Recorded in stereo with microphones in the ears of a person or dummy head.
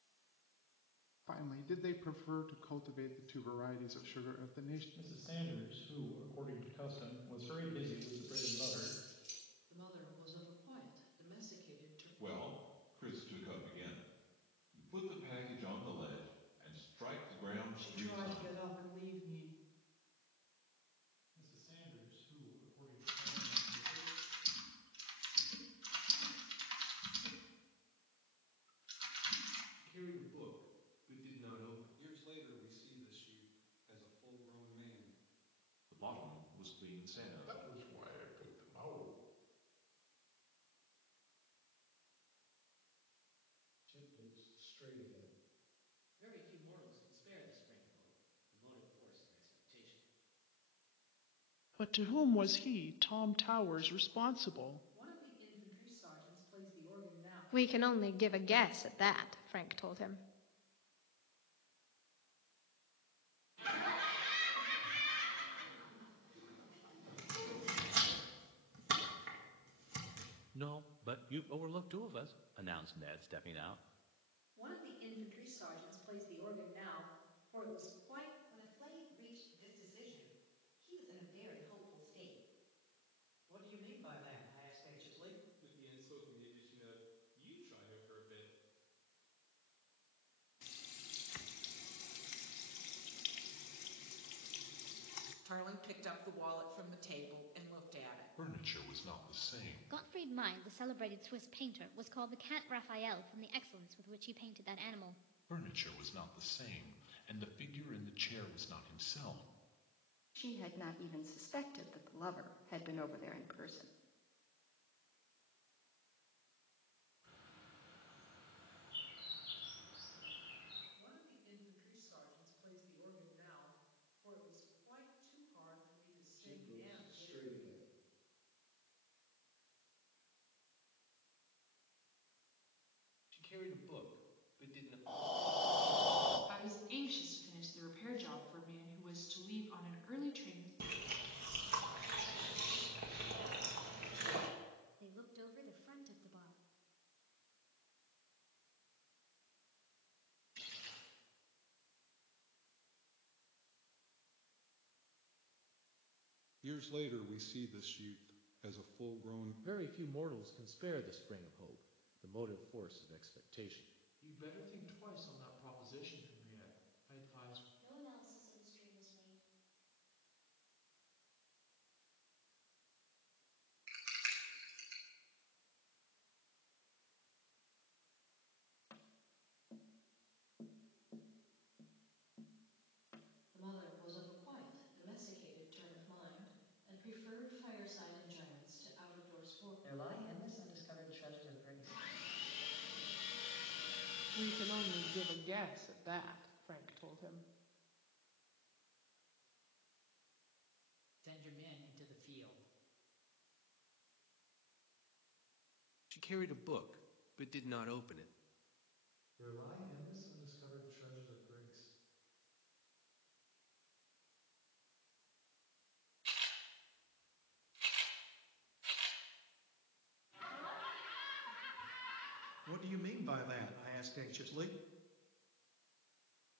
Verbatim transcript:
Finally, did they prefer to cultivate the two varieties of sugar at the nation? missus Sanders, who, according to custom, was very busy with the bread and butter, The mother was of a quiet, domesticated turn. Well, Chris took up again. You put the package on the ledge and strike the ground She three tried to get times. up and leave me. missus Sanders, who, according to custom, was very She carried a book, but did not open. Years later, we see the sheep as a full-grown man. The bottom was clean sand. That was why I put them out. Chip looks straight ahead. Very few mortals can spare the spring glow, the motive force of expectation. But to whom was he, Tom Towers, responsible? One of the infantry sergeants plays the organ now. We can only give a guess at that, Frank told him. No, but you've overlooked two of us, announced Ned, stepping out. One of the infantry sergeants plays the organ now, for it was quite... When a slave reached this decision, he was in a very hopeful state. What do you mean by that? I asked anxiously. With the unspoken addition of, you try her for a bit. Harlan picked up the wallet from the table and looked at it. Furniture was not the same. Gottfried Mind, the celebrated Swiss painter, was called the Count Raphael from the excellence with which he painted that animal. Furniture was not the same, and the figure in the chair was not himself. She had not even suspected that the lover had been over there in person. One of the infantry sergeants plays the organ now, for it was quite too hard for me to sing Chip and looks straight ahead. She carried a book, but did not... I was anxious to finish the repair job for a man who was to leave on an early train. They looked over the front of the bar. Years later, we see this youth as a full-grown... Very few mortals can spare the spring of hope, the motive force of expectation. You'd better think twice on that proposition, Henriette. I advise... No analysis of this dream was made. The mother was of a quiet, domesticated turn of mind, and preferred fireside enjoyments to out-of-door sport. There lie endless undiscovered treasures of Greece. We can only give a guess at that, Frank told him. Send your men into the field. She carried a book, but did not open it. There lie endless undiscovered treasures of Greece. What do you mean by that? I asked anxiously.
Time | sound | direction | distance
1.3 | a man speaking | 70° left (ahead or behind) | 0.8 m
5.0 | a man speaking | 10° left (ahead or behind) | 2 m
8.0 | keys jangling | 45° right (ahead or behind) | 3.5 m
9.7 | a woman speaking | 65° right (ahead or behind) | 4 m
12.2 | a man speaking | 35° right (ahead or behind) | 2.5 m
17.8 | a woman speaking | 15° right (ahead or behind) | 6 m
21.4 | a man speaking | 60° right (ahead or behind) | 6 m
23.0 | typing on a keyboard | 30° right (ahead or behind) | 1.8 m
29.7 | a man speaking | 55° right (ahead or behind) | 3.5 m
32.0 | a man speaking | 30° right (ahead or behind) | 4.5 m
35.9 | a man speaking | 65° right (ahead or behind) | 2 m
37.5 | a man speaking | 30° right (ahead or behind) | 7 m
43.9 | a man speaking | 15° right (ahead or behind) | 6.5 m
46.2 | a man speaking | 60° right (ahead or behind) | 3.5 m
51.8 | a woman speaking | 50° left (ahead or behind) | 0.5 m
54.9 | a woman speaking | 20° right (ahead or behind) | 4 m
57.5 | a woman speaking | 60° left (ahead or behind) | 0.5 m
63.6 | laughter | 55° right (ahead or behind) | 3 m
67.2 | chopping | 60° right (ahead or behind) | 2.0 m
70.5 | a man speaking | 40° right (ahead or behind) | 0.6 m
74.6 | a woman speaking | 45° right (ahead or behind) | 4 m
78.5 | a woman speaking | 35° right (ahead or behind) | 8 m
83.5 | a man speaking | 25° right (ahead or behind) | 7 m
85.6 | a man speaking | 65° right (ahead or behind) | 3 m
90.6 | a running tap | 45° left (ahead or behind) | 0.8 m
95.5 | a woman speaking | 85° right | 1.8 m
98.4 | a man speaking | 35° left (ahead or behind) | 1.6 m
99.9 | a woman speaking | 50° right (ahead or behind) | 0.5 m
105.5 | a man speaking | 40° left (ahead or behind) | 1.6 m
110.3 | a woman speaking | 20° left (ahead or behind) | 1.2 m
117.2 | a bird | 20° right (ahead or behind) | 8 m
121.0 | a woman speaking | 65° right (ahead or behind) | 5.5 m
126.4 | a man speaking | 30° right (ahead or behind) | 6.5 m
133.3 | a man speaking | 15° left (ahead or behind) | 3 m
135.1 | breathing | centre (ahead or behind) | 1.2 m
136.5 | a woman speaking | 5° left (ahead or behind) | 3.5 m
140.8 | chewing | 50° right (ahead or behind) | 1.6 m
145.0 | a woman speaking | 70° right (ahead or behind) | 1.7 m
150.6 | a dropped coin | 50° right (ahead or behind) | 7.5 m
156.6 | a man speaking | 35° right (ahead or behind) | 0.6 m
159.6 | a man speaking | 30° right (ahead or behind) | 0.5 m
164.2 | a woman speaking | 15° left (ahead or behind) | 4.5 m
167.8 | a woman speaking | 50° right (ahead or behind) | 7.5 m
173.9 | a rattle | 60° right (ahead or behind) | 2.5 m
178.9 | tapping | 20° left (ahead or behind) | 0.9 m
183.5 | a woman speaking | 25° right (ahead or behind) | 7.5 m
189.8 | a man speaking | 10° left (ahead or behind) | 5.5 m
191.9 | sawing | 40° left (ahead or behind) | 1.0 m
194.3 | a woman speaking | 20° right (ahead or behind) | 1.1 m
201.2 | a man speaking | 75° right (ahead or behind) | 1.9 m
206.1 | a man speaking | 75° left (ahead or behind) | 0.5 m
209.4 | a man speaking | 70° right (ahead or behind) | 4 m
216.2 | a camera shutter | 35° right (ahead or behind) | 1.5 m
220.3 | laughter | 5° left (ahead or behind) | 4 m
222.7 | a man speaking | 55° right (ahead or behind) | 1.2 m